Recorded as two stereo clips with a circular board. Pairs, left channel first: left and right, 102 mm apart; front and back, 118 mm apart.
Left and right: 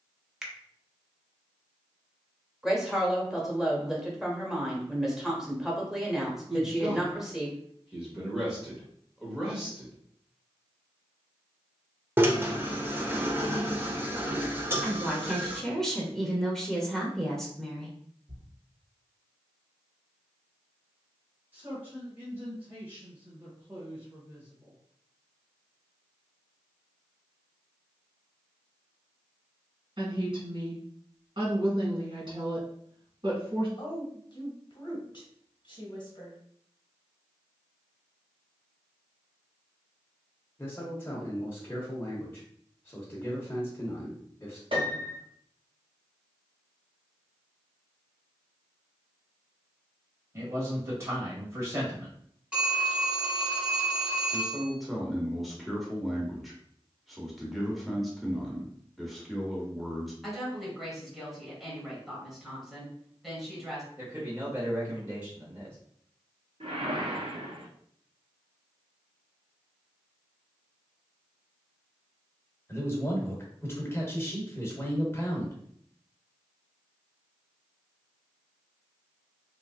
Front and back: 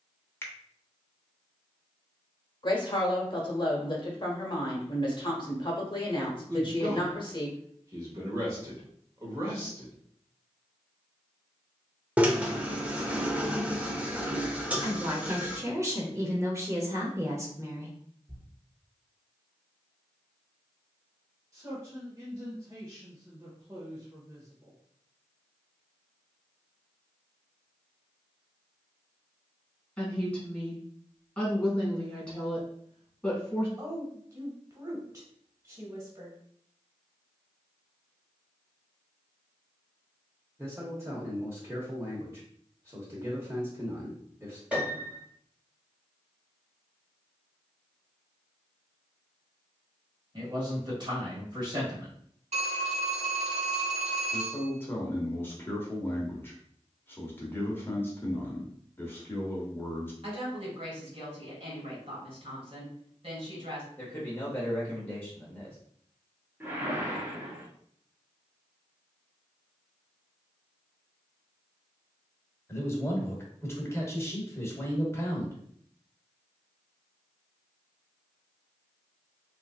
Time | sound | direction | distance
0.4 | a finger snap | 15° right | 0.7 m
2.6 | a woman speaking | 5° right | 1.1 m
6.5 | a man speaking | 170° right | 1.1 m
12.2 | a drill | 120° right | 0.6 m
14.8 | a woman speaking | 170° left | 0.8 m
18.3 | a thud | 95° right | 1.9 m
21.5 | a man speaking | 145° right | 1.1 m
30.0 | a woman speaking | 85° right | 2.0 m
33.8 | a woman speaking | 120° left | 1.5 m
40.6 | a man speaking | 135° left | 0.9 m
44.7 | a piano | 100° right | 1.9 m
50.3 | a man speaking | 140° right | 1.9 m
52.5 | a phone ringing | 170° right | 1.4 m
54.3 | a man speaking | straight ahead | 1.0 m
60.2 | a woman speaking | straight behind | 1.8 m
64.0 | a man speaking | 45° right | 0.8 m
66.6 | a whoosh | 110° right | 1.1 m
72.7 | a man speaking | 45° left | 1.1 m